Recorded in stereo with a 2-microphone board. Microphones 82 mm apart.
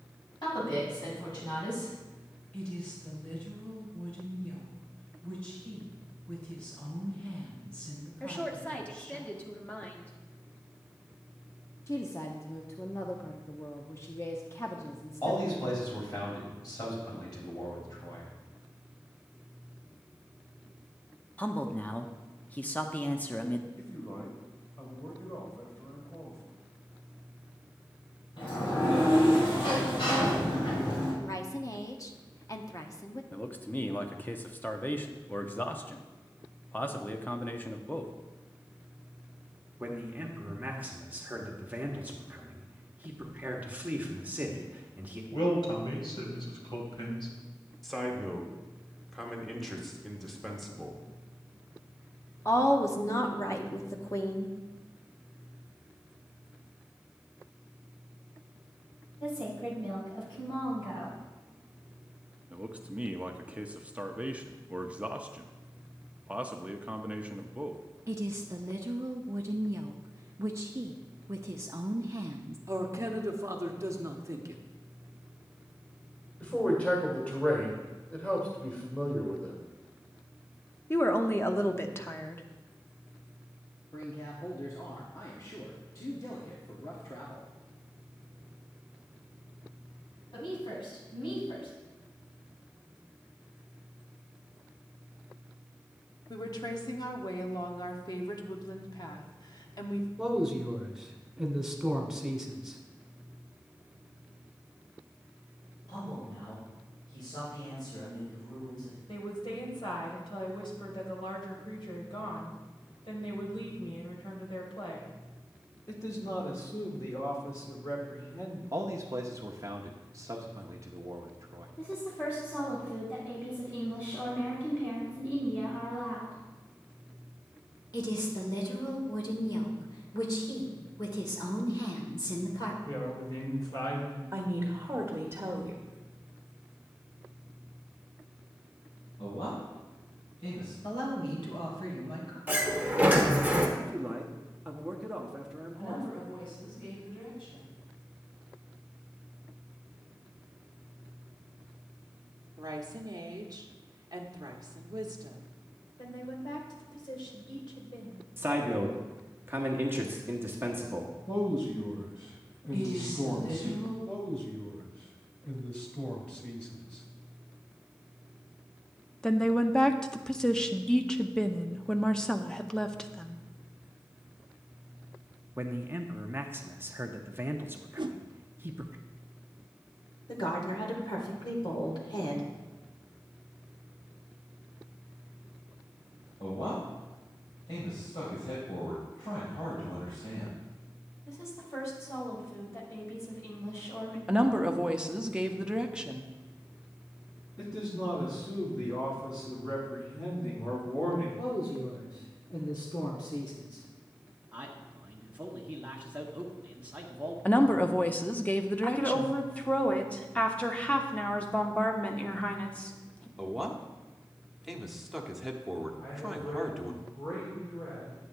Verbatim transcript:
Up a bit, said Fortunatus. It is the literal wooden yoke, which he, with his own hands in the Her short sight extended to her mind. She decided to move to another part of the world where she raised cabbages instead. All these places were founded subsequently to the war with Troy. Humbled now, he sought the answer amid... If you like, I will work it off after I'm qualified. Thrice in age, and thrice in wit. It looks to me like a case of starvation or exhaustion. Possibly a combination of both. When the Emperor Maximus heard that the Vandals were coming, he prepared to flee from the city, and he... Well, Tommy, said Missus Clopins. Side note, common interest indispensable. All was not right with the Queen. The sacred milk of Kumongo. It looks to me like a case of starvation or exhaustion. Possibly a combination of both. It is the literal wooden yoke, which he, with his own hands... Our Canada father does not think it. Before we tackle the terrain, it helps to be familiar with it. You are only a little bit tired. Green cap holders are, I am sure, too delicate for rough travel. But me first, me first. We were tracing our way along our favorite woodland path, and we... Close yours in the storm seasons. Humbled now, he sought the answer amid the ruins of... They would stay inside until I whispered that the larger creature had gone. Then they would leave me and return to their play. It does not assume the office of reprehend. All these places were founded subsequently to the war with Troy. This is the first solid food that babies of English or American parents in India are allowed. It is the literal wooden yoke, which he, with his own hands in the carpet. We are within five. I need hardly tell you. A what? Amos, allow me to offer you my carpet. If you like, I will work it off after I'm home. A number of voices gave the direction. Thrice in age, and thrice in wisdom. Then they went back to the position each had been. Side note, common interest indispensable. Close yours in the storm seasons. Close yours in the storm seasons. Then they went back to the position each had been in when Marcella had left them. When the Emperor Maximus heard that the Vandals were coming, he prepared. The gardener had a perfectly bold head. Oh, wow. Amos stuck his head forward, trying hard to understand. This is the first solo food that babies of English or... A number of voices gave the direction. It does not assume the office of reprehending or warning. Close yours in the storm seasons. I don't mind, if only he lashes out openly in sight of all... A number of voices gave the direction. I could overthrow it after half an hour's bombardment, Your Highness. A what? Amos stuck his head forward, trying hard to... Great regret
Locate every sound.
0.4 s a woman speaking: 60° left (ahead or behind), 4.5 m; by 1.9 s 50° left (ahead or behind), 6 m
2.5 s a woman speaking: 25° left (ahead or behind), 2.5 m
8.2 s a woman speaking: 15° left (ahead or behind), 1.3 m
11.9 s a woman speaking: 30° left (ahead or behind), 0.6 m
15.2 s a man speaking: 50° left (ahead or behind), 3 m
21.4 s a man speaking: 15° left (ahead or behind), 0.6 m
23.8 s a man speaking: 35° left (ahead or behind), 3 m
28.4 s a sliding door: 75° left (ahead or behind), 3 m
31.2 s a woman speaking: 40° left (ahead or behind), 0.8 m
33.3 s a man speaking: 20° left (ahead or behind), 0.7 m
39.8 s a man speaking: 20° right (ahead or behind), 1.2 m
45.3 s a man speaking: 65° left (ahead or behind), 2.5 m
47.8 s a man speaking: centre (ahead or behind), 1.6 m
52.5 s a woman speaking: 35° left (ahead or behind), 0.9 m
59.2 s a woman speaking: 75° left (ahead or behind), 4.5 m
62.5 s a man speaking: 15° right (ahead or behind), 0.7 m
68.1 s a woman speaking: 35° right (ahead or behind), 0.6 m
72.7 s a man speaking: 35° right (ahead or behind), 1.0 m
76.4 s a man speaking: 15° left (ahead or behind), 1.8 m
80.9 s a woman speaking: 30° left (ahead or behind), 0.7 m
83.9 s a man speaking: 40° left (ahead or behind), 1.1 m
90.3 s a woman speaking: 75° left (ahead or behind), 4 m
96.3 s a woman speaking: 50° left (ahead or behind), 1.0 m
100.2 s a man speaking: 5° right (ahead or behind), 1.5 m
105.9 s a man speaking: 60° left (ahead or behind), 3.5 m
109.1 s a woman speaking: 70° left (ahead or behind), 2.5 m
115.9 s a man speaking: 40° left (ahead or behind), 1.9 m
118.7 s a man speaking: 40° right (ahead or behind), 0.8 m
121.8 s a woman speaking: 35° left (ahead or behind), 2 m
127.9 s a woman speaking: 50° left (ahead or behind), 1.6 m
132.8 s a woman speaking: 55° left (ahead or behind), 2.5 m
134.3 s a woman speaking: 30° right (ahead or behind), 1.2 m
139.2 s a man speaking: 80° left, 5 m
140.8 s a woman speaking: 65° left (ahead or behind), 3.5 m
142.5 s a sliding door: 20° right (ahead or behind), 1.2 m
143.8 s a man speaking: 10° right (ahead or behind), 0.9 m
145.8 s a woman speaking: 75° left (ahead or behind), 4.5 m
152.6 s a woman speaking: 50° right (ahead or behind), 1.1 m
156.0 s a woman speaking: 65° left (ahead or behind), 2 m
158.4 s a man speaking: 30° right (ahead or behind), 1.2 m
161.3 s a man speaking: 70° left (ahead or behind), 3 m
162.7 s a woman speaking: 45° left (ahead or behind), 2.5 m
164.1 s a man speaking: 15° left (ahead or behind), 2 m
169.2 s a woman speaking: 5° left (ahead or behind), 0.5 m
175.6 s a man speaking: 30° right (ahead or behind), 0.7 m
178.0 s a whoosh: 65° right (ahead or behind), 0.6 m
180.3 s a woman speaking: 60° left (ahead or behind), 2 m
186.4 s a man speaking: 70° left (ahead or behind), 3 m
191.3 s a woman speaking: 35° left (ahead or behind), 2.5 m
194.3 s a woman speaking: 10° right (ahead or behind), 0.7 m
197.6 s a man speaking: 55° left (ahead or behind), 5 m
201.4 s a man speaking: 55° left (ahead or behind), 1.5 m
204.5 s a man speaking: 20° right (ahead or behind), 1.0 m
207.4 s a woman speaking: 20° left (ahead or behind), 0.6 m
208.8 s a woman speaking: 15° left (ahead or behind), 1.0 m
213.4 s a man speaking: 5° right (ahead or behind), 1.1 m
215.9 s a man speaking: 50° left (ahead or behind), 2.5 m